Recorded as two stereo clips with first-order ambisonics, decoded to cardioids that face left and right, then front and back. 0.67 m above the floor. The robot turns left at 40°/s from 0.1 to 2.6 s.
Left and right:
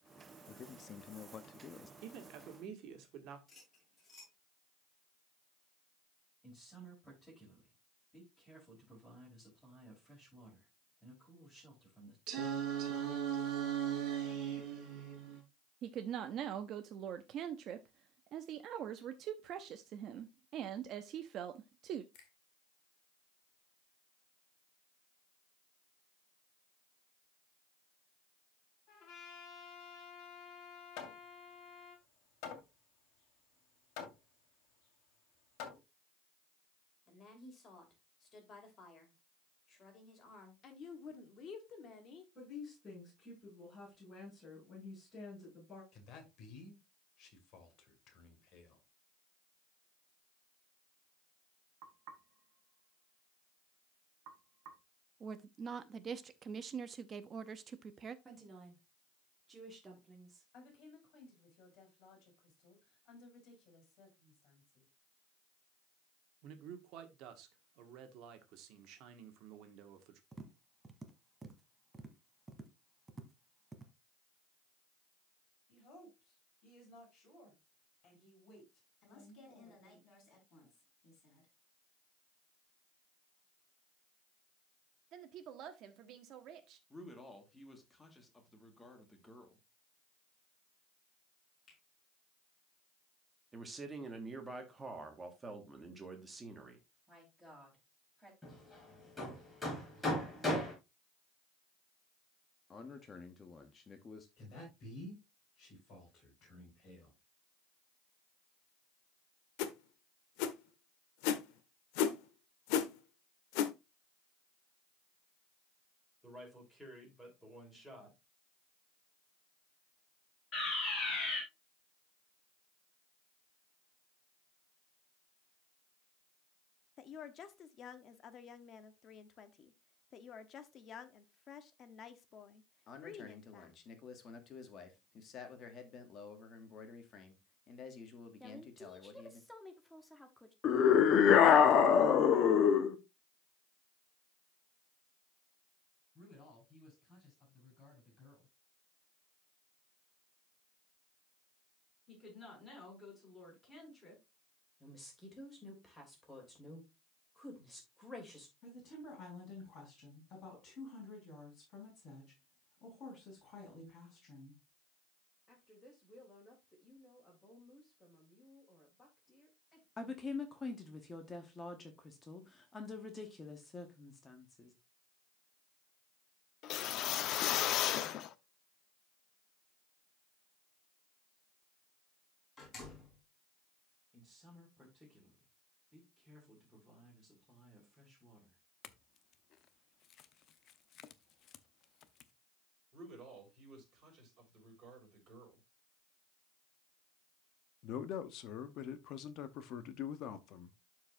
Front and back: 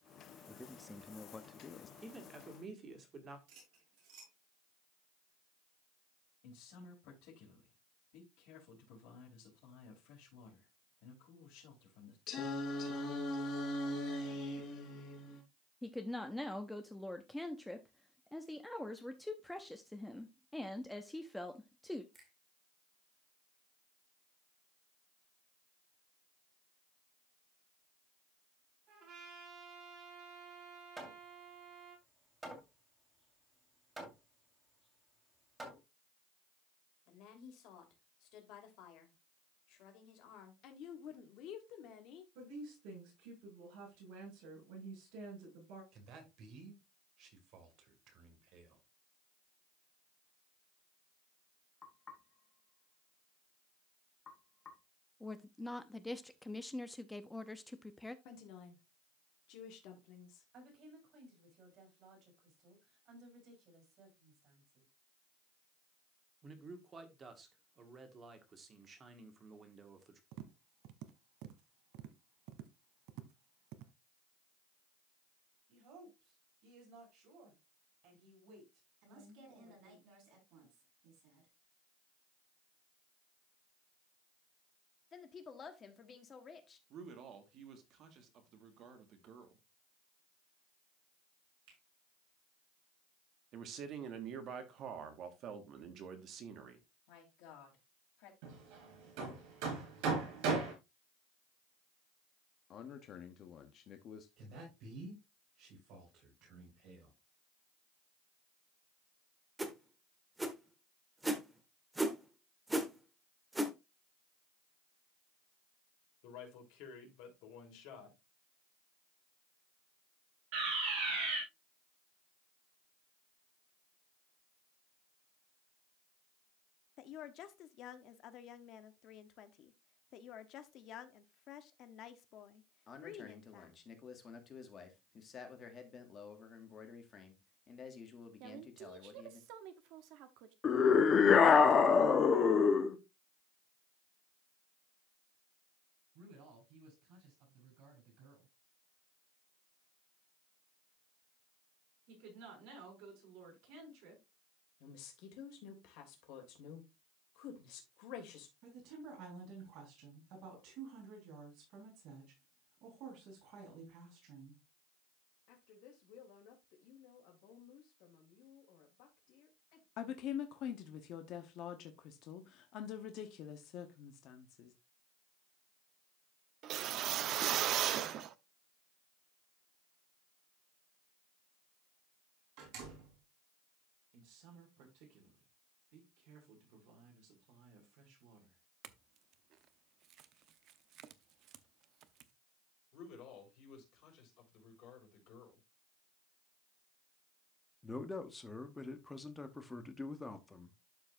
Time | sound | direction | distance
0.5 | a man speaking | 100° left | 0.5 m
2.0 | a woman speaking | 95° right | 1.9 m
3.5 | cutlery clinking | 165° left | 5.5 m
6.4 | a man speaking | 5° left | 3.5 m
12.3 | singing | 50° right | 4 m
15.8 | a woman speaking | 85° right | 0.6 m
22.1 | a finger snap | 105° left | 3 m
28.9 | a trumpet | 130° left | 4 m
31.0 | hammering | 100° left | 2.5 m
37.1 | a woman speaking | 25° left | 2.5 m
40.6 | a woman speaking | 35° left | 1.6 m
42.4 | a woman speaking | 165° left | 7 m
45.9 | a man speaking | 135° left | 2 m
51.8 | knocking | 70° right | 1.9 m
55.2 | a woman speaking | 80° right | 0.6 m
58.2 | a woman speaking | 15° right | 1.5 m
60.5 | a woman speaking | 130° left | 5 m
66.4 | a man speaking | 115° right | 1.4 m
70.3 | tapping | 165° right | 1.0 m
75.7 | a woman speaking | 135° left | 6.5 m
79.0 | a woman speaking | 145° left | 6 m
85.1 | a woman speaking | 60° right | 1.3 m
86.9 | a man speaking | 165° left | 1.4 m
91.7 | a finger snap | 155° left | 5 m
93.5 | a man speaking | 160° right | 1.4 m
97.1 | a woman speaking | straight ahead | 3.5 m
98.4 | hammering | 170° left | 5.5 m
102.7 | a man speaking | 30° left | 0.7 m
104.4 | a man speaking | 150° left | 4.5 m
109.6 | a whoosh | 95° left | 0.9 m
116.2 | a man speaking | 5° right | 3 m
120.5 | a fire alarm | 150° left | 6 m
127.0 | a woman speaking | 35° left | 1.0 m
132.9 | a man speaking | 50° left | 1.5 m
138.4 | a woman speaking | straight behind | 0.9 m
140.6 | a scream | 55° left | 1.1 m
146.2 | a man speaking | 170° left | 7.5 m
152.1 | a woman speaking | 165° left | 5.5 m
154.8 | a woman speaking | 10° left | 2.5 m
158.6 | a woman speaking | 145° left | 4.5 m
165.5 | a woman speaking | 10° left | 3 m
170.0 | a woman speaking | 20° left | 1.0 m
176.6 | a whoosh | 135° left | 0.5 m
182.6 | a door slam | 165° left | 4.5 m
184.1 | a man speaking | 175° left | 2 m
188.8 | a clink | 140° left | 0.6 m
192.9 | a man speaking | 35° right | 4 m
197.8 | a man speaking | 80° left | 0.8 m